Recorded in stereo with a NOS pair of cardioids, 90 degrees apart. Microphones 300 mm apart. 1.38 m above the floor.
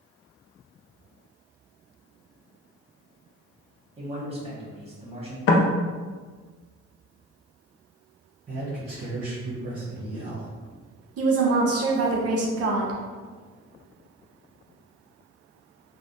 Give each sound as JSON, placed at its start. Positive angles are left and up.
{"t": 4.0, "sound": "a man speaking", "azimuth_deg": -20, "distance_m": 1.4}
{"t": 5.5, "sound": "knocking", "azimuth_deg": 50, "distance_m": 0.6}
{"t": 8.5, "sound": "a man speaking", "azimuth_deg": -30, "distance_m": 1.0}
{"t": 11.2, "sound": "a woman speaking", "azimuth_deg": -50, "distance_m": 0.9}